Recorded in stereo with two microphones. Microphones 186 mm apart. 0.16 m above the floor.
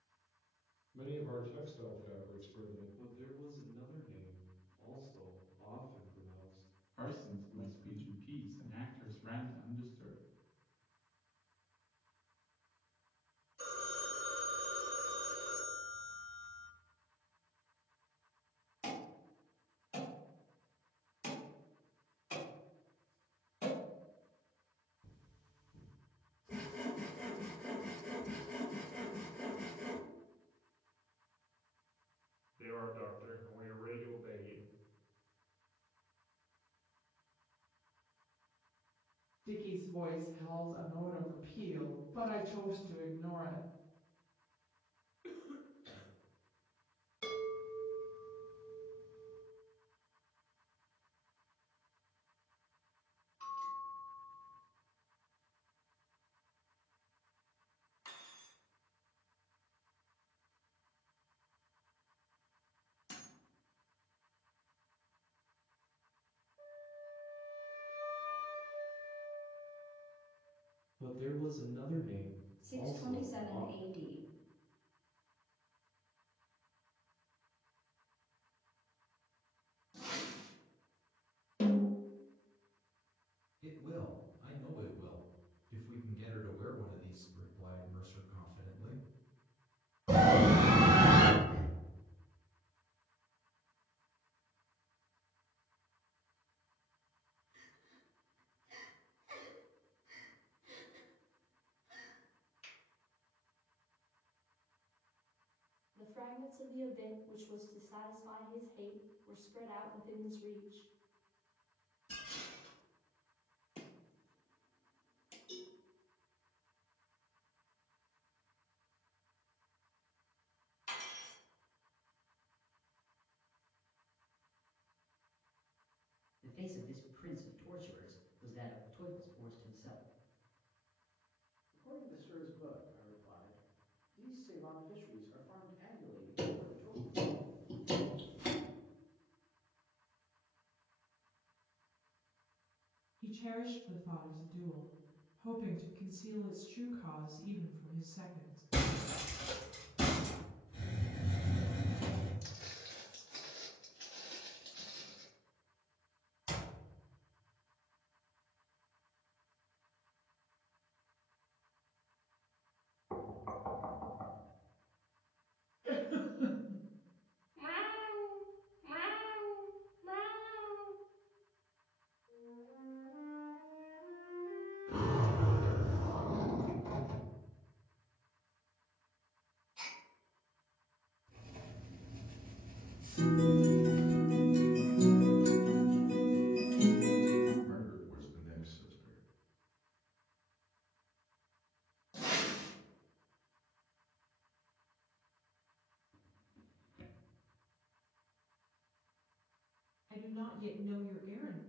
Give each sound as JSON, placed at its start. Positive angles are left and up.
{"t": 0.9, "sound": "a man speaking", "side_deg": 25, "distance_m": 1.8}
{"t": 3.0, "sound": "a man speaking", "side_deg": 40, "distance_m": 1.4}
{"t": 7.0, "sound": "a man speaking", "side_deg": 35, "distance_m": 1.6}
{"t": 13.6, "sound": "a phone ringing", "side_deg": 65, "distance_m": 2.0}
{"t": 18.8, "sound": "an alarm", "side_deg": 40, "distance_m": 1.4}
{"t": 25.0, "sound": "cutlery clinking", "side_deg": 65, "distance_m": 1.9}
{"t": 26.5, "sound": "sawing", "side_deg": 5, "distance_m": 0.5}
{"t": 32.6, "sound": "a man speaking", "side_deg": -10, "distance_m": 1.2}
{"t": 39.5, "sound": "a woman speaking", "side_deg": 10, "distance_m": 1.6}
{"t": 45.2, "sound": "a cough", "side_deg": 0, "distance_m": 1.6}
{"t": 47.2, "sound": "a chime", "side_deg": 5, "distance_m": 0.7}
{"t": 53.4, "sound": "a bell", "side_deg": 35, "distance_m": 1.9}
{"t": 58.0, "sound": "cutlery clinking", "side_deg": 20, "distance_m": 0.6}
{"t": 63.1, "sound": "a dropped coin", "side_deg": 75, "distance_m": 1.2}
{"t": 66.6, "sound": "a flute", "side_deg": 35, "distance_m": 1.3}
{"t": 71.0, "sound": "a man speaking", "side_deg": -20, "distance_m": 1.0}
{"t": 72.6, "sound": "a woman speaking", "side_deg": 15, "distance_m": 1.3}
{"t": 79.9, "sound": "a whoosh", "side_deg": 0, "distance_m": 1.0}
{"t": 81.6, "sound": "a snare drum", "side_deg": 45, "distance_m": 1.2}
{"t": 83.6, "sound": "a man speaking", "side_deg": -20, "distance_m": 1.7}
{"t": 90.1, "sound": "a scream", "side_deg": -20, "distance_m": 1.2}
{"t": 91.4, "sound": "breathing", "side_deg": 30, "distance_m": 1.9}
{"t": 97.5, "sound": "crying", "side_deg": -40, "distance_m": 0.5}
{"t": 102.6, "sound": "a finger snap", "side_deg": 30, "distance_m": 2.0}
{"t": 106.0, "sound": "a woman speaking", "side_deg": -15, "distance_m": 1.0}
{"t": 112.1, "sound": "dishes clattering", "side_deg": 35, "distance_m": 1.3}
{"t": 113.8, "sound": "chopping", "side_deg": 30, "distance_m": 0.7}
{"t": 115.5, "sound": "a cowbell", "side_deg": 35, "distance_m": 2.0}
{"t": 120.9, "sound": "cutlery clinking", "side_deg": 45, "distance_m": 1.1}
{"t": 126.4, "sound": "a man speaking", "side_deg": 35, "distance_m": 1.9}
{"t": 131.7, "sound": "a man speaking", "side_deg": 50, "distance_m": 1.9}
{"t": 136.4, "sound": "ticking", "side_deg": 60, "distance_m": 1.6}
{"t": 143.2, "sound": "a woman speaking", "side_deg": -25, "distance_m": 1.2}
{"t": 148.7, "sound": "breaking glass", "side_deg": 30, "distance_m": 1.9}
{"t": 150.7, "sound": "a hiss", "side_deg": 30, "distance_m": 1.0}
{"t": 152.4, "sound": "footsteps", "side_deg": 40, "distance_m": 0.6}
{"t": 156.5, "sound": "a clap", "side_deg": -20, "distance_m": 0.9}
{"t": 163.1, "sound": "knocking", "side_deg": 10, "distance_m": 0.7}
{"t": 165.8, "sound": "a giggle", "side_deg": 45, "distance_m": 1.4}
{"t": 167.6, "sound": "a cat meowing", "side_deg": 45, "distance_m": 1.8}
{"t": 172.3, "sound": "a flute", "side_deg": 70, "distance_m": 1.9}
{"t": 174.9, "sound": "a zipper", "side_deg": 45, "distance_m": 1.8}
{"t": 179.8, "sound": "a gasp", "side_deg": -5, "distance_m": 0.8}
{"t": 181.3, "sound": "writing", "side_deg": -50, "distance_m": 0.5}
{"t": 183.2, "sound": "a guitar", "side_deg": 35, "distance_m": 2.0}
{"t": 187.6, "sound": "a man speaking", "side_deg": 30, "distance_m": 1.7}
{"t": 192.1, "sound": "a whoosh", "side_deg": 15, "distance_m": 0.9}
{"t": 196.1, "sound": "a drawer", "side_deg": 25, "distance_m": 0.5}
{"t": 200.1, "sound": "a woman speaking", "side_deg": -20, "distance_m": 1.1}